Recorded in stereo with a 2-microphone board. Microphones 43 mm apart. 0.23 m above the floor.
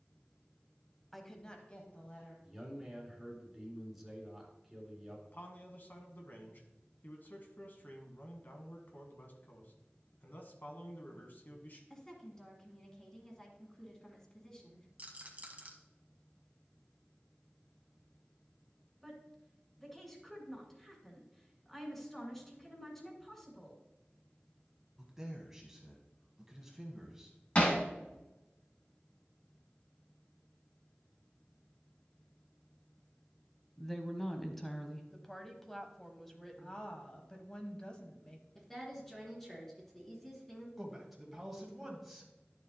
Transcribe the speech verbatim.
I could not get the letter. The young man heard the demon Zadok kill a young. Upon the other side of the range, he would search for a stream running downward toward the west coast, and thus following the rivers, he would be. Sh a second door communicating as I concluded from its position. But the case could not happen. I am astonished you can imagine it possible. Look there, she said. Look at his fingers. They were not entirely. The party platform was written. Ah, but one doesn't make. If that is joining church, it's the easiest thing. Go back to the palace at once.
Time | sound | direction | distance
1.1 | a woman speaking | 5° left (ahead or behind) | 1.0 m
2.4 | a man speaking | 5° right (ahead or behind) | 3.5 m
5.2 | a man speaking | 45° left (ahead or behind) | 1.6 m
11.9 | a woman speaking | 20° left (ahead or behind) | 2.5 m
15.0 | a rattle | 35° right (ahead or behind) | 1.4 m
19.0 | a woman speaking | 10° left (ahead or behind) | 2.5 m
25.0 | a man speaking | 10° right (ahead or behind) | 1.3 m
27.6 | hammering | 30° left (ahead or behind) | 1.7 m
33.8 | a woman speaking | 5° left (ahead or behind) | 1.2 m
35.1 | a woman speaking | 5° left (ahead or behind) | 1.0 m
36.6 | a woman speaking | 25° left (ahead or behind) | 1.2 m
38.5 | a woman speaking | 5° left (ahead or behind) | 3 m
40.8 | a man speaking | centre (ahead or behind) | 1.4 m